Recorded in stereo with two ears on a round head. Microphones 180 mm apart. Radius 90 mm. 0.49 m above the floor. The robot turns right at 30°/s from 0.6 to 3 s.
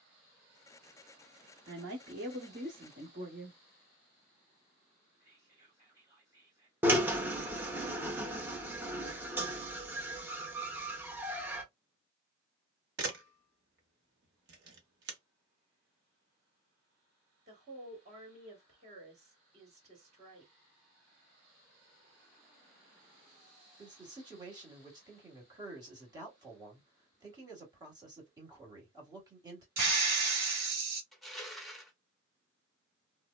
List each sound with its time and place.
1.7 s a woman speaking: 90° right, 1.1 m; by 3.6 s 50° right, 1.1 m
5.2 s whispering: 20° right (ahead or behind), 1.5 m
6.8 s a drill: 10° right (ahead or behind), 0.6 m
13.0 s a camera shutter: 55° right (ahead or behind), 0.8 m
17.5 s a woman speaking: 35° right (ahead or behind), 1.6 m
23.8 s a man speaking: 20° right (ahead or behind), 1.5 m
29.8 s a hiss: 50° right (ahead or behind), 1.3 m
31.1 s crushing: centre (ahead or behind), 0.9 m